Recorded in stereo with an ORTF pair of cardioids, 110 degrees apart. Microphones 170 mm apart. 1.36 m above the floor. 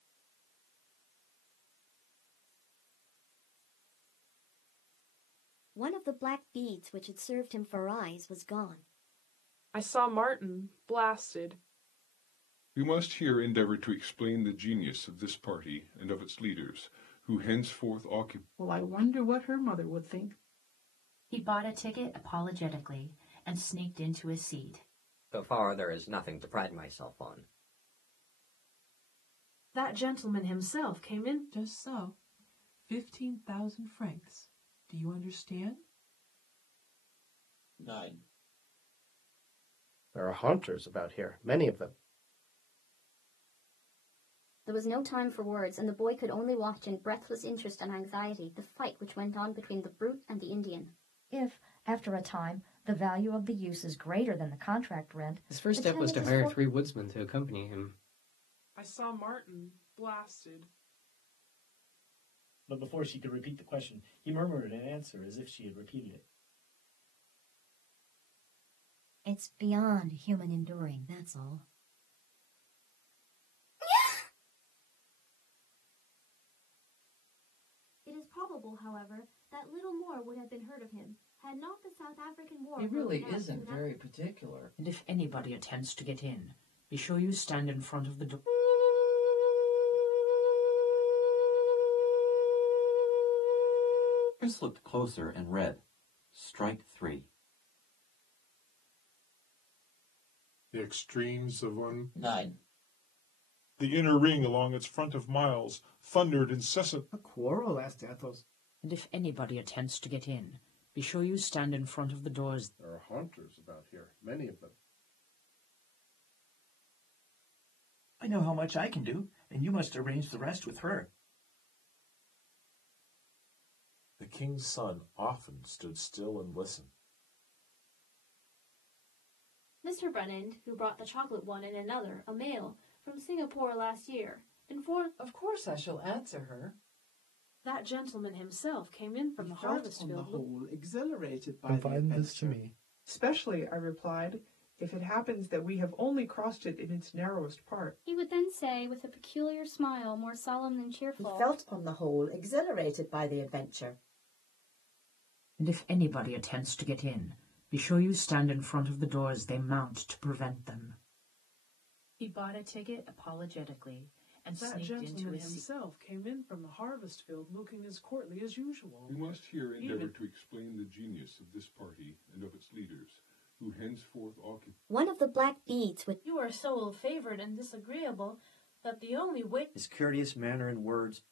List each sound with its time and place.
5.8 s a woman speaking: 45° left, 0.5 m
9.7 s a woman speaking: 10° right, 0.5 m
12.8 s a man speaking: 60° left, 0.6 m
18.6 s a woman speaking: 65° left, 0.9 m
21.3 s a woman speaking: 15° left, 1.0 m
25.3 s a man speaking: 15° left, 0.7 m
29.8 s a woman speaking: 10° left, 1.1 m
31.5 s a woman speaking: 15° left, 1.3 m
37.8 s a man speaking: 20° left, 0.8 m
40.1 s a man speaking: straight ahead, 0.6 m
44.7 s a woman speaking: 20° left, 0.7 m
51.3 s a woman speaking: 5° right, 0.8 m
55.5 s a man speaking: 50° left, 0.6 m
58.8 s a woman speaking: 65° left, 0.9 m
62.7 s a man speaking: 55° left, 1.1 m
69.3 s a woman speaking: 50° right, 0.6 m
73.8 s a gasp: 35° left, 1.0 m
78.1 s a woman speaking: 10° left, 1.1 m
82.8 s a woman speaking: 65° left, 1.1 m
84.8 s a woman speaking: 40° left, 1.1 m
88.5 s a flute: 45° left, 0.6 m
94.4 s a man speaking: 35° left, 1.1 m
100.7 s a man speaking: 55° left, 0.9 m
102.2 s a man speaking: 20° left, 1.1 m
103.8 s a man speaking: 45° left, 0.7 m
107.1 s a man speaking: 20° left, 1.3 m
108.8 s a woman speaking: 35° left, 0.5 m
112.8 s a man speaking: 65° left, 0.9 m
118.2 s a man speaking: 10° left, 1.0 m
124.2 s a man speaking: 20° left, 0.9 m
129.8 s a woman speaking: 50° left, 1.0 m
135.2 s a woman speaking: 35° left, 1.1 m
137.7 s a woman speaking: 30° left, 0.8 m
139.4 s a woman speaking: 65° left, 1.2 m
141.7 s a man speaking: 65° right, 0.5 m
143.1 s a woman speaking: 70° left, 1.2 m
148.1 s a woman speaking: 35° left, 0.7 m
151.2 s a woman speaking: 15° left, 0.8 m
155.6 s a woman speaking: 15° left, 1.3 m
162.2 s a woman speaking: 70° left, 1.2 m
164.6 s a woman speaking: 65° left, 1.1 m
169.1 s a man speaking: 65° left, 1.2 m
174.9 s a woman speaking: 30° right, 0.5 m
176.2 s a woman speaking: 30° left, 1.1 m
179.8 s a man speaking: 55° left, 0.7 m